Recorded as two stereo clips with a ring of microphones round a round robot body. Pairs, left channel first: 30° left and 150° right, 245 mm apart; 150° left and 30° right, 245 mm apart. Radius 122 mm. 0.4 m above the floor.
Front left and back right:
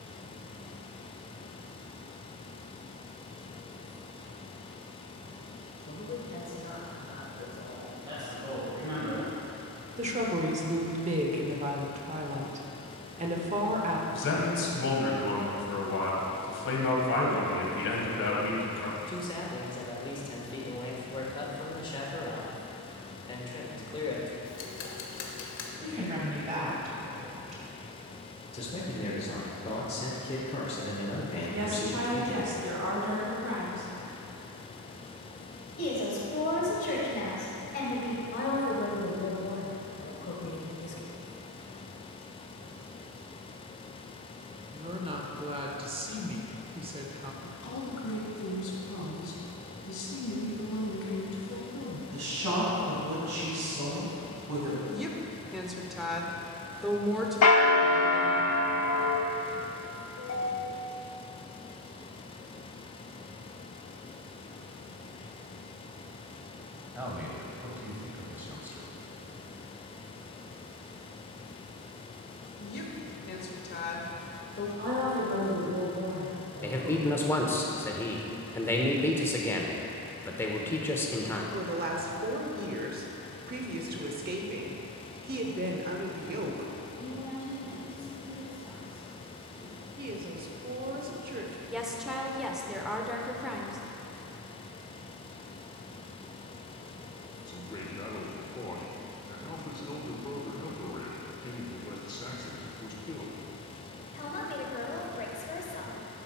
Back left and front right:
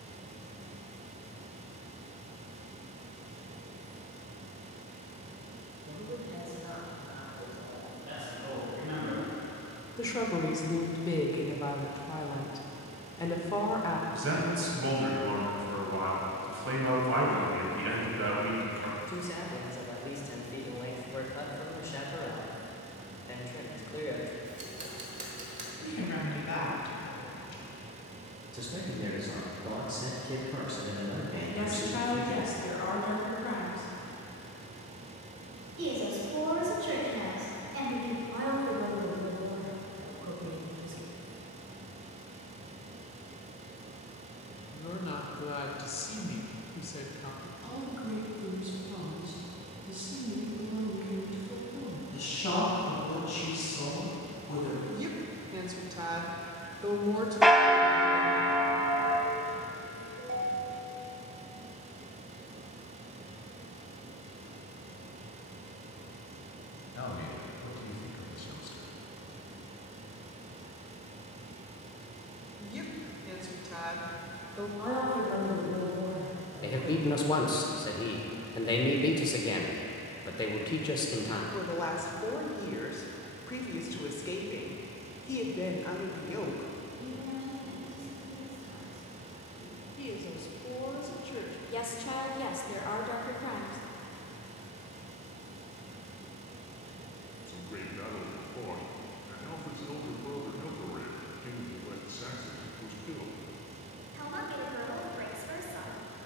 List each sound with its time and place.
5.9 s a man speaking: 5° right, 1.7 m
8.1 s a man speaking: 80° right, 2.5 m
10.0 s a woman speaking: 150° right, 0.9 m
14.1 s a man speaking: straight ahead, 2.0 m
19.1 s a man speaking: 80° left, 1.2 m
24.5 s ticking: 20° left, 1.2 m
25.8 s a woman speaking: 155° left, 2.5 m
28.5 s a man speaking: 10° left, 1.3 m
31.5 s a woman speaking: 165° right, 2.5 m
35.8 s a woman speaking: 20° right, 2.5 m
38.3 s a woman speaking: 5° right, 1.6 m
44.7 s a woman speaking: 175° left, 0.9 m
47.4 s a woman speaking: 55° left, 2 m
52.1 s a woman speaking: 150° right, 3 m
54.9 s a woman speaking: 65° right, 0.9 m
57.4 s a bell: 60° left, 0.5 m
60.2 s a ringtone: straight ahead, 1.3 m
67.0 s a man speaking: 130° left, 1.6 m
72.6 s a woman speaking: 55° left, 1.3 m
74.8 s a woman speaking: 110° right, 1.9 m
76.6 s a man speaking: 100° left, 0.8 m
81.5 s a woman speaking: 140° right, 1.0 m
86.9 s a woman speaking: 70° right, 2.5 m
90.0 s a woman speaking: 160° right, 1.0 m
91.7 s a woman speaking: 125° left, 0.8 m
97.5 s a man speaking: 80° left, 1.0 m
104.1 s a woman speaking: 25° right, 1.1 m